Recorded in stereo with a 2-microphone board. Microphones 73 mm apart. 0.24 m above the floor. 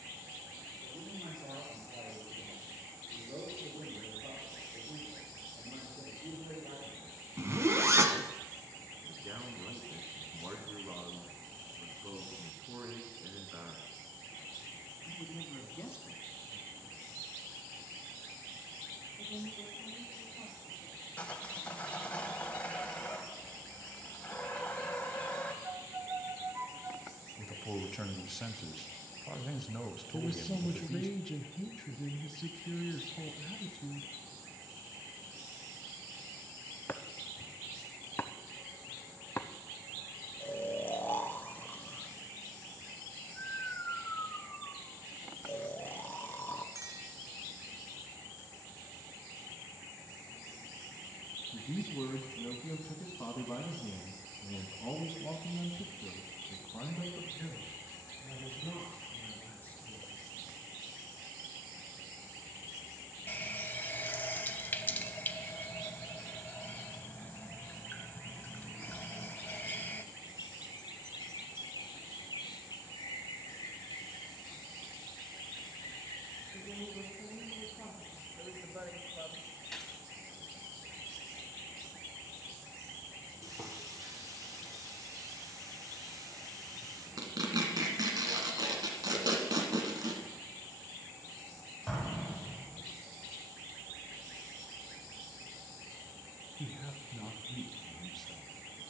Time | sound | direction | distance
0.8 | a man speaking | 70° right (ahead or behind) | 8.5 m
7.4 | a zipper | 40° right (ahead or behind) | 1.0 m
9.1 | a man speaking | 30° right (ahead or behind) | 2.5 m
15.0 | a man speaking | 35° left (ahead or behind) | 1.5 m
19.2 | a woman speaking | 80° right | 7.5 m
21.2 | sawing | 20° left (ahead or behind) | 1.3 m
25.6 | a violin | 40° right (ahead or behind) | 0.9 m
27.4 | a man speaking | centre (ahead or behind) | 1.0 m
30.1 | a woman speaking | 10° left (ahead or behind) | 1.1 m
36.9 | chopping | 30° left (ahead or behind) | 0.6 m
40.4 | snoring | 30° left (ahead or behind) | 0.7 m
46.8 | a clink | 45° right (ahead or behind) | 2 m
51.5 | a man speaking | 25° left (ahead or behind) | 1.5 m
57.3 | a man speaking | 20° left (ahead or behind) | 3.5 m
63.3 | a running tap | 25° left (ahead or behind) | 0.7 m
70.2 | a bird | 85° left | 1.0 m
76.5 | a woman speaking | 15° right (ahead or behind) | 6.5 m
78.4 | a woman speaking | 15° right (ahead or behind) | 1.3 m
79.7 | a gunshot | 5° left (ahead or behind) | 1.5 m
83.4 | frying | 50° right (ahead or behind) | 3 m
87.2 | tearing paper | 60° right (ahead or behind) | 2 m
91.9 | an explosion | 5° left (ahead or behind) | 7 m
96.6 | a man speaking | 5° left (ahead or behind) | 1.4 m